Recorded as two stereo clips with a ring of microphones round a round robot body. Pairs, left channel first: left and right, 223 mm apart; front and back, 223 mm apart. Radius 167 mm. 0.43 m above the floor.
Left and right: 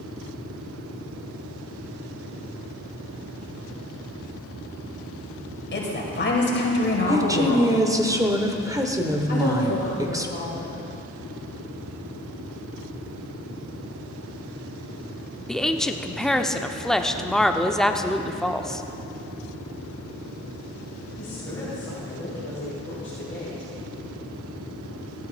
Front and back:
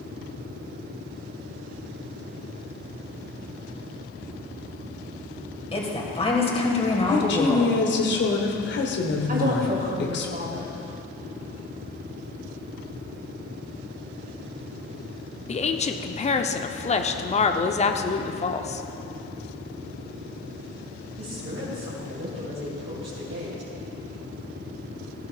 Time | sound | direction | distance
5.7 | a woman speaking | 60° left | 3 m
7.1 | a woman speaking | 20° right | 1.6 m
9.3 | a woman speaking | 135° left | 2 m
15.5 | a woman speaking | 5° left | 0.8 m
21.2 | a woman speaking | 160° left | 3 m